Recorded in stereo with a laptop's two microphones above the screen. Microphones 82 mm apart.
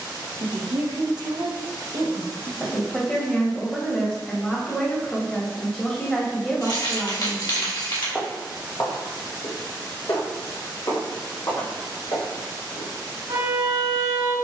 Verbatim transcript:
And you gave in to it? Mm-mm. But they put their hands over her lips and locked away her protest until she had to give up the locking machine.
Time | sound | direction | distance
0.4 | a woman speaking | 55° right (ahead or behind) | 0.9 m
2.6 | a woman speaking | 15° left (ahead or behind) | 1.0 m
6.6 | keys jangling | 65° left (ahead or behind) | 1.7 m
8.2 | footsteps | 25° left (ahead or behind) | 1.0 m
13.3 | a violin | 75° right (ahead or behind) | 1.7 m